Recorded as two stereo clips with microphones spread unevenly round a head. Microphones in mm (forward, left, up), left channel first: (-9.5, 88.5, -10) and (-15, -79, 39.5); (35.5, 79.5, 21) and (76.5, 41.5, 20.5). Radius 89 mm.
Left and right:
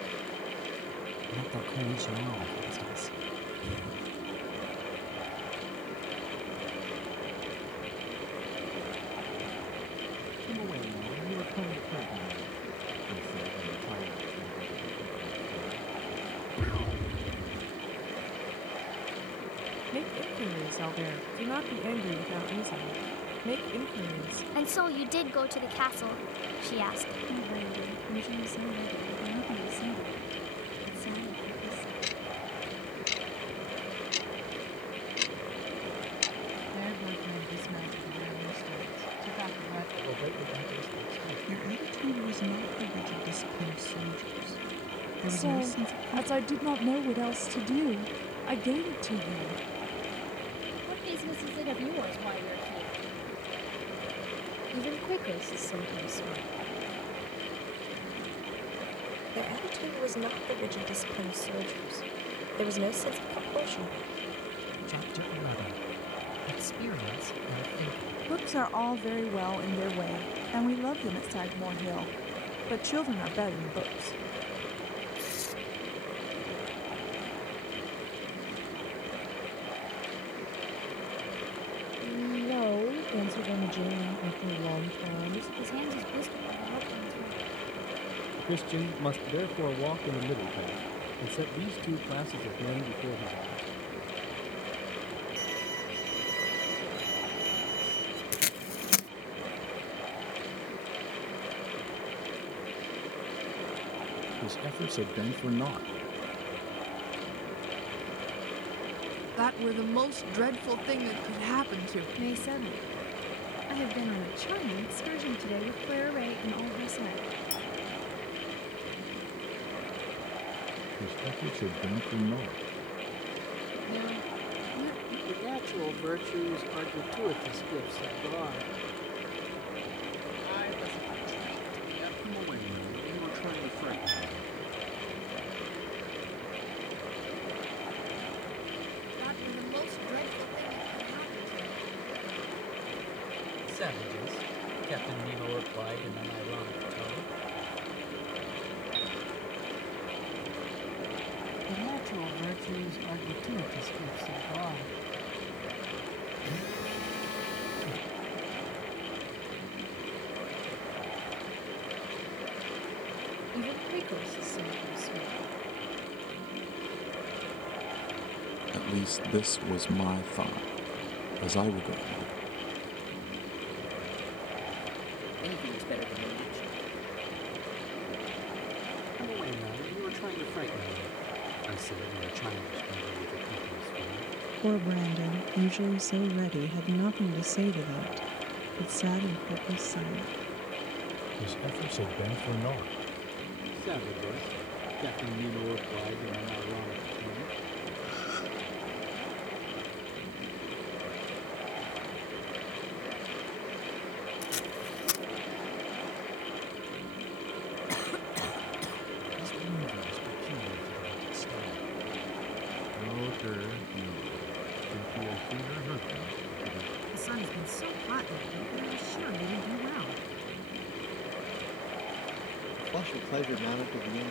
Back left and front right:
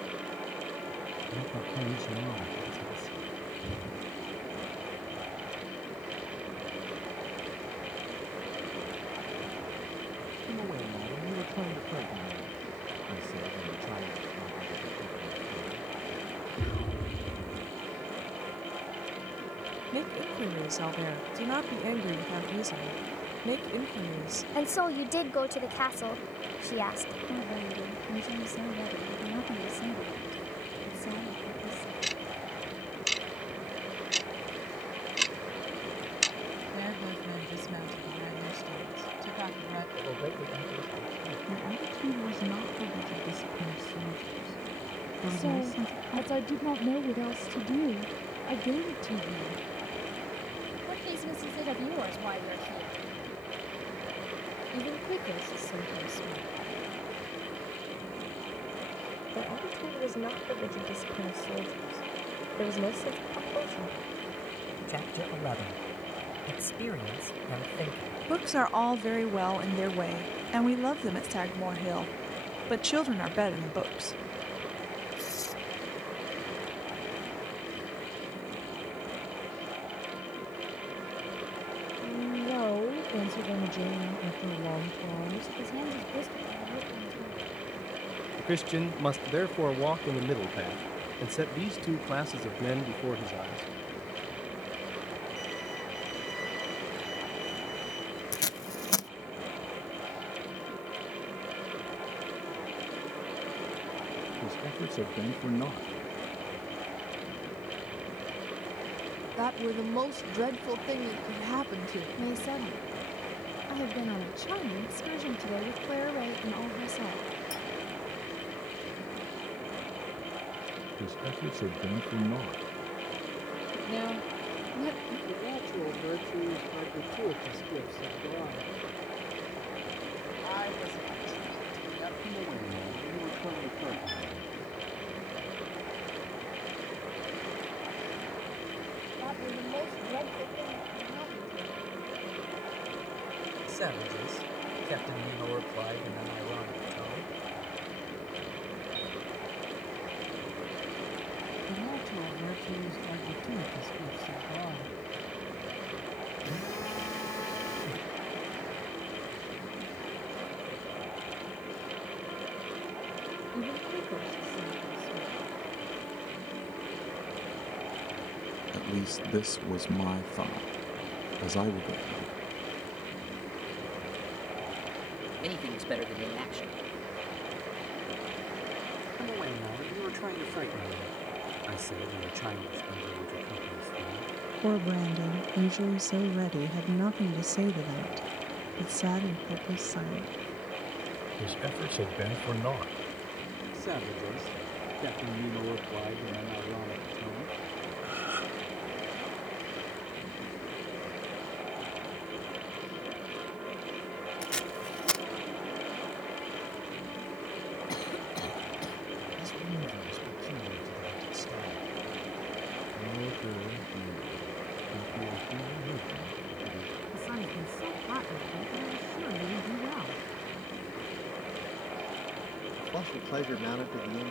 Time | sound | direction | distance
1.3 | a woman speaking | 160° right | ?
3.6 | an explosion | 170° right | ?
10.4 | a man speaking | 10° right | ?
16.6 | an explosion | 170° left | ?
19.9 | a woman speaking | 10° right | ?
24.6 | a woman speaking | 100° left | ?
27.3 | a woman speaking | 120° left | ?
32.0 | ticking | 50° left | ?
36.7 | a woman speaking | 20° right | ?
40.0 | a man speaking | 130° right | ?
41.5 | a woman speaking | 130° right | ?
45.3 | a woman speaking | 170° right | ?
50.9 | a woman speaking | 30° right | ?
54.7 | a woman speaking | 160° left | ?
59.4 | a woman speaking | 150° right | ?
64.9 | a man speaking | 85° left | ?
68.3 | a woman speaking | 35° left | ?
75.2 | tearing paper | 125° left | ?
82.0 | a woman speaking | 135° left | ?
85.6 | a woman speaking | 80° right | ?
88.4 | a man speaking | 35° left | ?
95.4 | a violin | 130° right | ?
98.3 | tape being pulled | 130° left | ?
104.4 | a man speaking | 165° right | ?
109.4 | a woman speaking | 65° right | ?
112.2 | a woman speaking | 130° left | ?
117.5 | a clink | 175° left | ?
121.0 | a man speaking | 30° right | ?
123.7 | a woman speaking | 60° left | ?
125.3 | a man speaking | straight behind | ?
130.4 | a woman speaking | 125° left | ?
132.2 | a man speaking | 110° right | ?
134.1 | a violin | 135° right | ?
139.2 | a woman speaking | 115° right | ?
143.7 | a man speaking | 10° right | ?
148.9 | a piano | 105° right | ?
151.7 | a man speaking | 160° left | ?
156.4 | a phone buzzing | 120° left | ?
163.5 | a woman speaking | 140° right | ?
168.7 | a man speaking | 155° left | ?
175.4 | a man speaking | 35° left | ?
179.2 | a man speaking | straight ahead | ?
184.6 | a woman speaking | 40° right | ?
191.4 | a man speaking | 25° left | ?
193.7 | a man speaking | 25° right | ?
198.0 | a gasp | 10° left | ?
204.4 | tape being pulled | 65° left | ?
207.9 | a cough | 165° left | ?
209.4 | a man speaking | 40° right | ?
213.0 | a man speaking | 175° right | ?
217.1 | a woman speaking | 120° right | ?
222.8 | a man speaking | 140° left | ?